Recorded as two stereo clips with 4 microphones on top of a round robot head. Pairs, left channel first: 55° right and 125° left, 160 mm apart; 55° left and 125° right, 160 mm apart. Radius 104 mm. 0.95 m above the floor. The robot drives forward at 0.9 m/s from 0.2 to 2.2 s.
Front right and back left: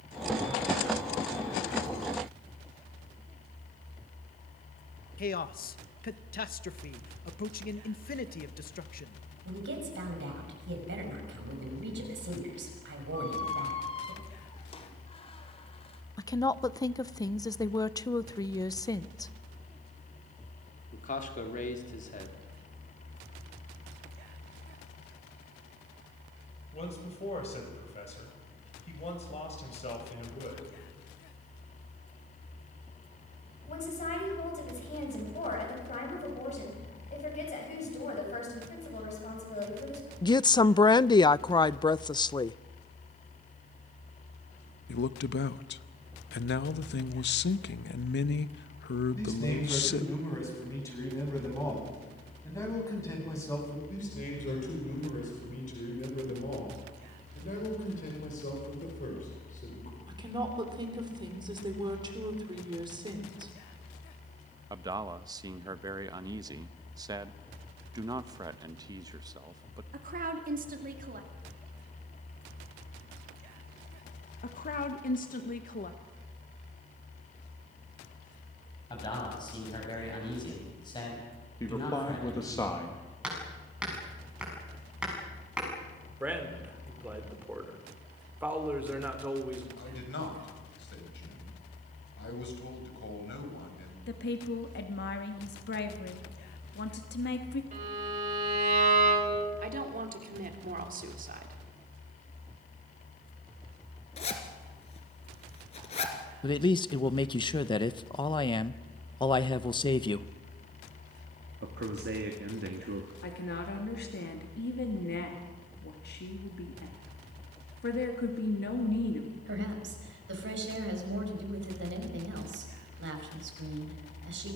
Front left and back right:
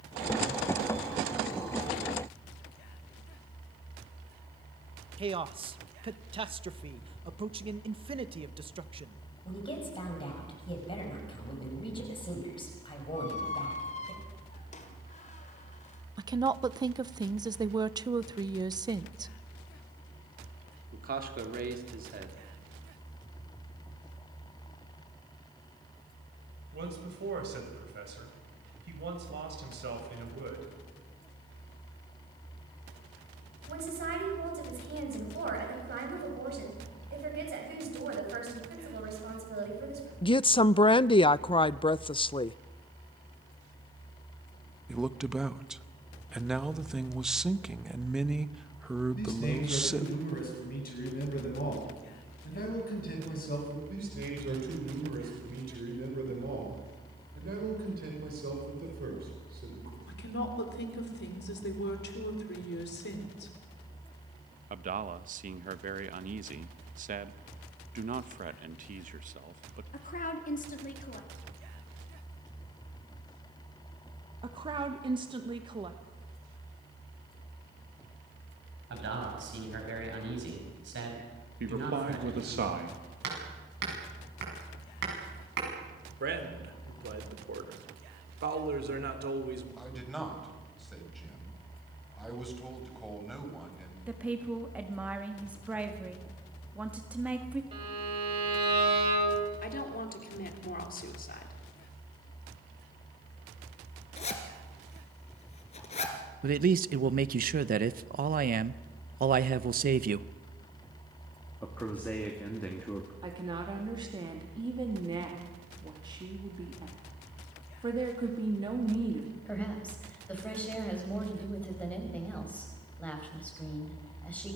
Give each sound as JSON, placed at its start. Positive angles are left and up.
{"t": 5.2, "sound": "a man speaking", "azimuth_deg": -70, "distance_m": 1.0}
{"t": 9.4, "sound": "a woman speaking", "azimuth_deg": 115, "distance_m": 6.0}
{"t": 13.1, "sound": "a squeak", "azimuth_deg": 5, "distance_m": 1.9}
{"t": 16.2, "sound": "a woman speaking", "azimuth_deg": -95, "distance_m": 0.8}
{"t": 20.9, "sound": "a man speaking", "azimuth_deg": -95, "distance_m": 3.0}
{"t": 26.7, "sound": "a man speaking", "azimuth_deg": -105, "distance_m": 6.0}
{"t": 33.7, "sound": "a woman speaking", "azimuth_deg": -105, "distance_m": 7.5}
{"t": 40.2, "sound": "a woman speaking", "azimuth_deg": 5, "distance_m": 0.5}
{"t": 44.9, "sound": "a man speaking", "azimuth_deg": -40, "distance_m": 0.8}
{"t": 49.1, "sound": "a man speaking", "azimuth_deg": 20, "distance_m": 7.5}
{"t": 53.9, "sound": "a man speaking", "azimuth_deg": -100, "distance_m": 5.5}
{"t": 60.1, "sound": "a woman speaking", "azimuth_deg": 65, "distance_m": 4.0}
{"t": 64.7, "sound": "a man speaking", "azimuth_deg": -165, "distance_m": 0.9}
{"t": 69.9, "sound": "a woman speaking", "azimuth_deg": 90, "distance_m": 2.5}
{"t": 74.4, "sound": "a woman speaking", "azimuth_deg": -70, "distance_m": 1.4}
{"t": 78.9, "sound": "a man speaking", "azimuth_deg": -120, "distance_m": 5.5}
{"t": 81.6, "sound": "a man speaking", "azimuth_deg": -120, "distance_m": 1.8}
{"t": 83.2, "sound": "hammering", "azimuth_deg": -150, "distance_m": 7.5}
{"t": 86.2, "sound": "a man speaking", "azimuth_deg": -155, "distance_m": 3.0}
{"t": 89.8, "sound": "a man speaking", "azimuth_deg": -35, "distance_m": 5.0}
{"t": 94.1, "sound": "a woman speaking", "azimuth_deg": -45, "distance_m": 1.7}
{"t": 97.7, "sound": "a violin", "azimuth_deg": 175, "distance_m": 7.0}
{"t": 99.6, "sound": "a woman speaking", "azimuth_deg": 90, "distance_m": 3.0}
{"t": 104.2, "sound": "a zipper", "azimuth_deg": 0, "distance_m": 2.5}
{"t": 106.4, "sound": "a man speaking", "azimuth_deg": -110, "distance_m": 0.7}
{"t": 111.6, "sound": "a man speaking", "azimuth_deg": 135, "distance_m": 2.0}
{"t": 113.2, "sound": "a woman speaking", "azimuth_deg": -65, "distance_m": 2.5}
{"t": 119.5, "sound": "a woman speaking", "azimuth_deg": 135, "distance_m": 5.0}